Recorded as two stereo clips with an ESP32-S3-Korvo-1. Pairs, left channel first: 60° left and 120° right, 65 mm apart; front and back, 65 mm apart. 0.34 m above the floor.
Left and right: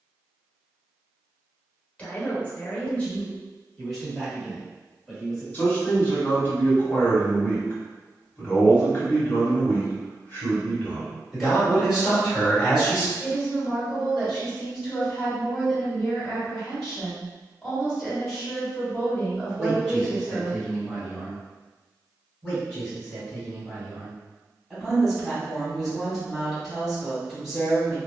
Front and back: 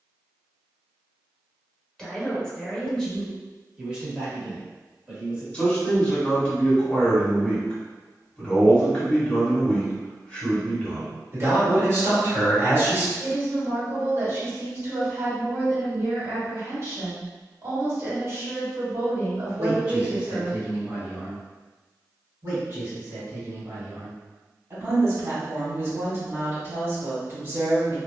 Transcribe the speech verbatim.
Dido is very ingenious. He wished him back again, but he was a Such things are not to be acquired in a week, but all that can be done in a week should be done. The god would have stopped her as she spoke. It is remarkable that she seems to have had more than a mere apprehension, almost an assured foreboding of what Wait, Jason awaited said, her. taking him by the arm. Wait, Jason said, taking him by the arm. Upon this platform he was going to mount a telescope to observe and be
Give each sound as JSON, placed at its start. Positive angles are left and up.
{"t": 2.0, "sound": "a woman speaking", "azimuth_deg": 60, "distance_m": 0.9}
{"t": 3.8, "sound": "a man speaking", "azimuth_deg": 145, "distance_m": 1.0}
{"t": 5.5, "sound": "a man speaking", "azimuth_deg": 55, "distance_m": 1.2}
{"t": 11.3, "sound": "a man speaking", "azimuth_deg": 160, "distance_m": 1.4}
{"t": 13.2, "sound": "a woman speaking", "azimuth_deg": 155, "distance_m": 1.4}
{"t": 19.6, "sound": "a man speaking", "azimuth_deg": 160, "distance_m": 1.7}
{"t": 22.4, "sound": "a man speaking", "azimuth_deg": 140, "distance_m": 1.7}
{"t": 24.7, "sound": "a woman speaking", "azimuth_deg": 155, "distance_m": 1.9}